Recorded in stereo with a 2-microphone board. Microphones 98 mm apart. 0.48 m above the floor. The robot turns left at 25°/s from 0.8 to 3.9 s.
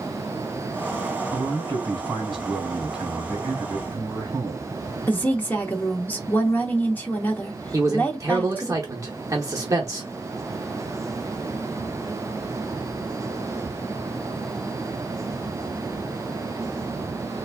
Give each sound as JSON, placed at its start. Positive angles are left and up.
{"t": 1.3, "sound": "a man speaking", "azimuth_deg": 30, "distance_m": 2.5}
{"t": 5.1, "sound": "a woman speaking", "side_deg": 15, "distance_m": 0.8}
{"t": 7.7, "sound": "a man speaking", "side_deg": -35, "distance_m": 0.8}